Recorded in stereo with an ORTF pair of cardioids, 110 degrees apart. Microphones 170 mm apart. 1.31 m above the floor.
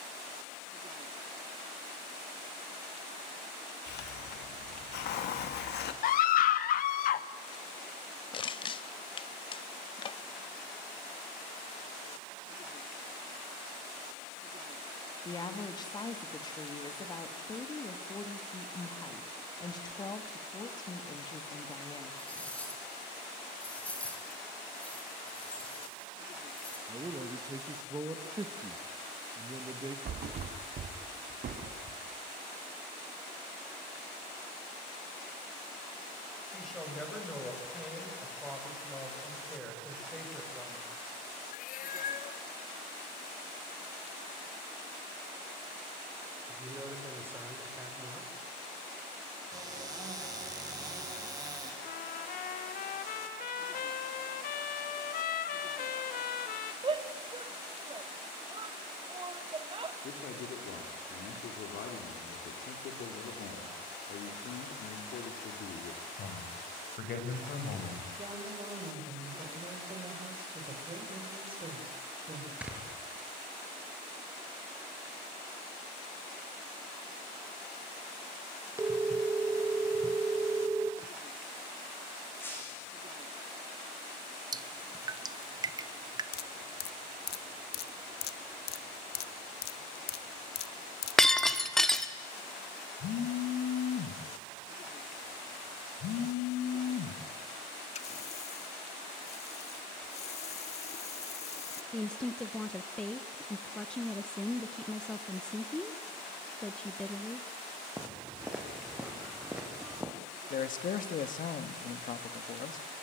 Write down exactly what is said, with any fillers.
The average size of the tree is about thirty or forty feet in height and twelve to fourteen inches in diameter. I will only take it slow at fifty, and then the day You shall never know of pain, a prophet's love and care is safer from you. Do you notice on the sign attack not? If I did it wrong, and you should provide me with the temple of the home, I refuse and import it to do with time. Forget them for a moment. Down the line, but not from the house to the great river state. The instinctive want of faith and clutching at a sin to keep myself from sinking, said she bitterly. There is scarcely a sound in the tropical forest.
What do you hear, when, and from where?
3.9 s a hiss: 65° left, 2.5 m
6.0 s a scream: 50° left, 0.7 m
8.3 s crushing: 30° left, 0.6 m
15.2 s a woman speaking: 25° left, 3 m
22.1 s cutlery clinking: 5° left, 4 m
26.9 s a man speaking: 20° right, 2.5 m
30.1 s a thud: 60° right, 3 m
36.5 s a woman speaking: straight ahead, 8.5 m
41.5 s a cat meowing: 50° left, 1.6 m
46.5 s a man speaking: 10° right, 6.5 m
49.5 s a cupboard door: 20° right, 6 m
51.8 s a trumpet: 50° left, 2.5 m
56.8 s a shout: 30° right, 2.5 m
60.0 s a man speaking: 65° left, 4.5 m
66.2 s a man speaking: 60° left, 7 m
68.2 s a woman speaking: 30° right, 7 m
72.6 s snoring: 5° right, 7 m
78.8 s a phone ringing: 15° right, 0.5 m
82.4 s breaking glass: 10° left, 6.5 m
84.5 s dripping: 25° right, 1.3 m
86.3 s dripping: 65° left, 1.3 m
91.2 s breaking glass: straight ahead, 1.8 m
93.0 s a phone buzzing: 70° left, 4 m
98.0 s a running tap: 40° left, 1.5 m
101.9 s a woman speaking: 5° left, 1.1 m
108.0 s footsteps: 5° right, 4.5 m
110.5 s a man speaking: 50° left, 2 m